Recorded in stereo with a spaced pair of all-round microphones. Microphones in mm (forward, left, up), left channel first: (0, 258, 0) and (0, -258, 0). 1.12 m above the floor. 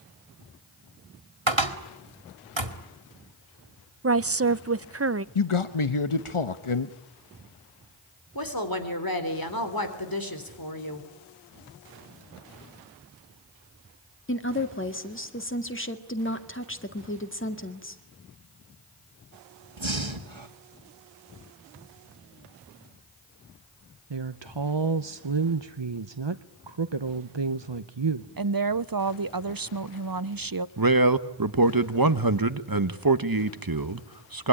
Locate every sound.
1.5 s a cupboard door: 65° right (ahead or behind), 2 m
4.0 s a woman speaking: 30° right (ahead or behind), 0.6 m
5.3 s a man speaking: 85° left, 1.0 m
8.3 s a woman speaking: 45° left (ahead or behind), 3.5 m
14.3 s a woman speaking: 25° left (ahead or behind), 2 m
19.8 s breathing: 70° right (ahead or behind), 2.5 m
24.1 s a woman speaking: 60° right (ahead or behind), 0.9 m
28.4 s a woman speaking: 45° right (ahead or behind), 0.8 m
30.8 s a man speaking: 45° right (ahead or behind), 1.1 m